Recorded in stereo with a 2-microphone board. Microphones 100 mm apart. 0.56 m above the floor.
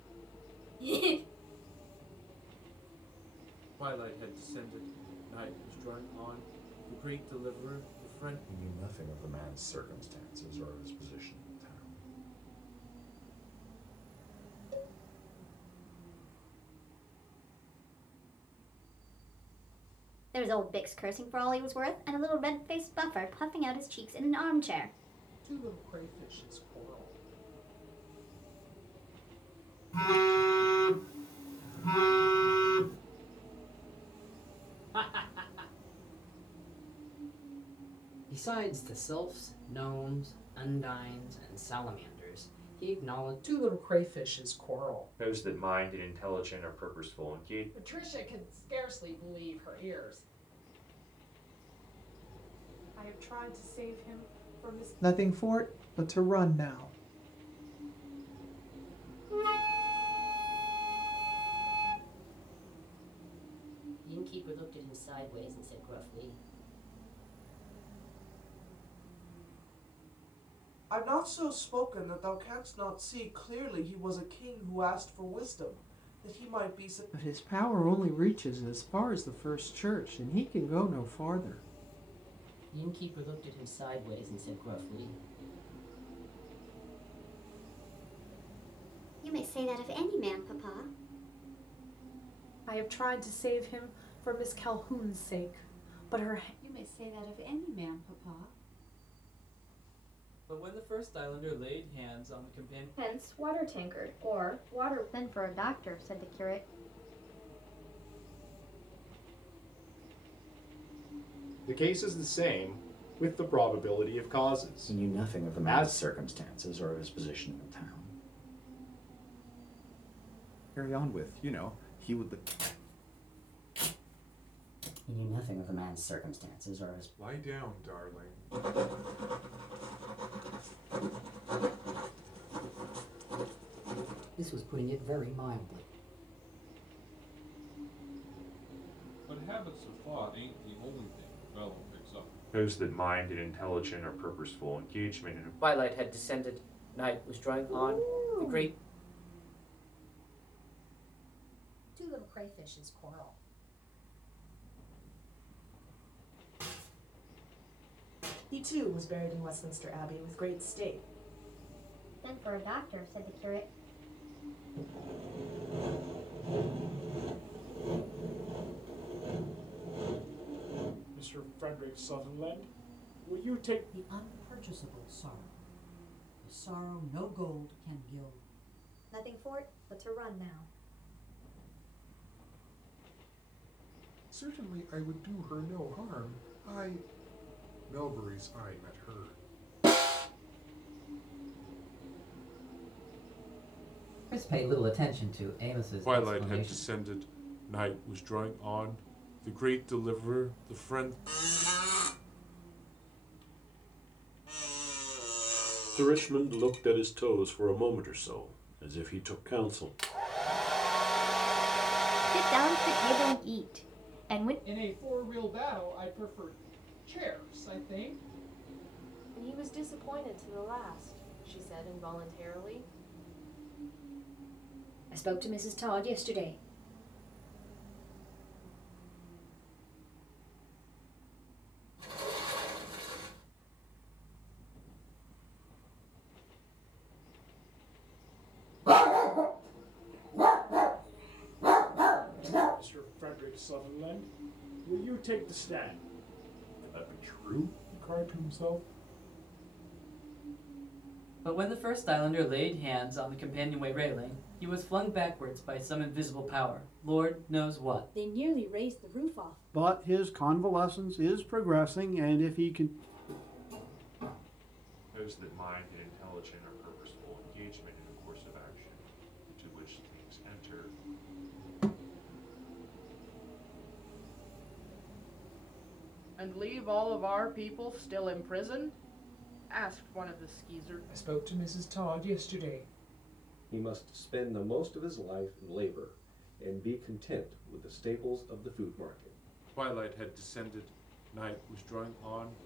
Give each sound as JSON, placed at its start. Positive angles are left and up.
{"t": 0.8, "sound": "a giggle", "side_deg": -60, "distance_m": 3.0}
{"t": 3.8, "sound": "a man speaking", "side_deg": -65, "distance_m": 3.0}
{"t": 8.5, "sound": "a man speaking", "side_deg": -30, "distance_m": 2.0}
{"t": 14.7, "sound": "a cowbell", "side_deg": -45, "distance_m": 0.6}
{"t": 20.3, "sound": "a woman speaking", "side_deg": -15, "distance_m": 1.1}
{"t": 25.4, "sound": "a woman speaking", "side_deg": -65, "distance_m": 3.0}
{"t": 29.9, "sound": "a phone buzzing", "side_deg": 35, "distance_m": 1.5}
{"t": 34.9, "sound": "laughter", "side_deg": -45, "distance_m": 1.7}
{"t": 38.3, "sound": "a man speaking", "side_deg": 30, "distance_m": 1.2}
{"t": 43.4, "sound": "a woman speaking", "side_deg": -55, "distance_m": 2.0}
{"t": 45.2, "sound": "a man speaking", "side_deg": -35, "distance_m": 1.7}
{"t": 47.7, "sound": "a woman speaking", "side_deg": -60, "distance_m": 2.5}
{"t": 53.0, "sound": "a woman speaking", "side_deg": -40, "distance_m": 1.9}
{"t": 55.0, "sound": "a woman speaking", "side_deg": 35, "distance_m": 0.7}
{"t": 59.3, "sound": "a flute", "side_deg": -50, "distance_m": 0.8}
{"t": 64.0, "sound": "a woman speaking", "side_deg": -70, "distance_m": 3.5}
{"t": 70.9, "sound": "a woman speaking", "side_deg": -65, "distance_m": 3.5}
{"t": 77.1, "sound": "a woman speaking", "side_deg": 20, "distance_m": 0.7}
{"t": 82.7, "sound": "a woman speaking", "side_deg": -55, "distance_m": 3.5}
{"t": 89.2, "sound": "a woman speaking", "side_deg": 5, "distance_m": 1.7}
{"t": 92.7, "sound": "a woman speaking", "side_deg": 40, "distance_m": 1.1}
{"t": 96.6, "sound": "a woman speaking", "side_deg": -60, "distance_m": 3.0}
{"t": 100.5, "sound": "a man speaking", "side_deg": -65, "distance_m": 2.0}
{"t": 103.0, "sound": "a woman speaking", "side_deg": -50, "distance_m": 2.0}
{"t": 105.1, "sound": "a woman speaking", "side_deg": 30, "distance_m": 0.8}
{"t": 111.7, "sound": "a man speaking", "side_deg": 45, "distance_m": 0.9}
{"t": 114.9, "sound": "a man speaking", "side_deg": 15, "distance_m": 1.6}
{"t": 120.8, "sound": "a man speaking", "side_deg": 20, "distance_m": 0.7}
{"t": 122.5, "sound": "tearing paper", "side_deg": -70, "distance_m": 3.0}
{"t": 125.1, "sound": "a man speaking", "side_deg": -65, "distance_m": 3.5}
{"t": 127.2, "sound": "a man speaking", "side_deg": -20, "distance_m": 1.4}
{"t": 128.5, "sound": "writing", "side_deg": -65, "distance_m": 2.5}
{"t": 134.4, "sound": "a man speaking", "side_deg": -45, "distance_m": 1.4}
{"t": 139.3, "sound": "a man speaking", "side_deg": -70, "distance_m": 3.0}
{"t": 142.5, "sound": "a man speaking", "side_deg": 20, "distance_m": 1.2}
{"t": 145.6, "sound": "a man speaking", "side_deg": 20, "distance_m": 1.5}
{"t": 147.7, "sound": "a cat meowing", "side_deg": -70, "distance_m": 1.9}
{"t": 152.0, "sound": "a woman speaking", "side_deg": -50, "distance_m": 1.9}
{"t": 156.6, "sound": "a rattle", "side_deg": -25, "distance_m": 1.5}
{"t": 158.5, "sound": "a woman speaking", "side_deg": -35, "distance_m": 2.0}
{"t": 162.2, "sound": "a woman speaking", "side_deg": -70, "distance_m": 3.5}
{"t": 164.8, "sound": "sawing", "side_deg": -80, "distance_m": 1.3}
{"t": 171.2, "sound": "a man speaking", "side_deg": -65, "distance_m": 1.9}
{"t": 173.9, "sound": "a woman speaking", "side_deg": -70, "distance_m": 3.5}
{"t": 179.1, "sound": "a woman speaking", "side_deg": -40, "distance_m": 2.0}
{"t": 184.3, "sound": "a man speaking", "side_deg": -25, "distance_m": 1.3}
{"t": 189.8, "sound": "a snare drum", "side_deg": -55, "distance_m": 2.0}
{"t": 194.3, "sound": "a man speaking", "side_deg": -40, "distance_m": 2.5}
{"t": 196.1, "sound": "a man speaking", "side_deg": -5, "distance_m": 0.7}
{"t": 201.3, "sound": "a squeak", "side_deg": 65, "distance_m": 0.9}
{"t": 205.9, "sound": "a man speaking", "side_deg": -20, "distance_m": 1.2}
{"t": 210.0, "sound": "a hair dryer", "side_deg": 5, "distance_m": 0.5}
{"t": 212.3, "sound": "a woman speaking", "side_deg": -10, "distance_m": 0.6}
{"t": 214.7, "sound": "a woman speaking", "side_deg": -65, "distance_m": 2.5}
{"t": 219.4, "sound": "a woman speaking", "side_deg": -10, "distance_m": 1.9}
{"t": 225.1, "sound": "a woman speaking", "side_deg": -25, "distance_m": 1.6}
{"t": 232.0, "sound": "a sliding door", "side_deg": -70, "distance_m": 3.5}
{"t": 238.9, "sound": "a dog barking", "side_deg": -80, "distance_m": 1.9}
{"t": 242.8, "sound": "a man speaking", "side_deg": -70, "distance_m": 3.5}
{"t": 246.8, "sound": "a man speaking", "side_deg": -70, "distance_m": 3.0}
{"t": 251.4, "sound": "a man speaking", "side_deg": -15, "distance_m": 1.7}
{"t": 258.1, "sound": "a woman speaking", "side_deg": -65, "distance_m": 1.8}
{"t": 259.7, "sound": "a man speaking", "side_deg": -20, "distance_m": 0.6}
{"t": 263.0, "sound": "a drawer", "side_deg": -85, "distance_m": 2.5}
{"t": 265.1, "sound": "a man speaking", "side_deg": -75, "distance_m": 3.5}
{"t": 271.8, "sound": "a thud", "side_deg": -10, "distance_m": 1.1}
{"t": 276.4, "sound": "a woman speaking", "side_deg": -15, "distance_m": 0.8}
{"t": 281.1, "sound": "a woman speaking", "side_deg": -35, "distance_m": 2.0}
{"t": 283.7, "sound": "a man speaking", "side_deg": -65, "distance_m": 3.0}
{"t": 289.8, "sound": "a man speaking", "side_deg": 10, "distance_m": 1.1}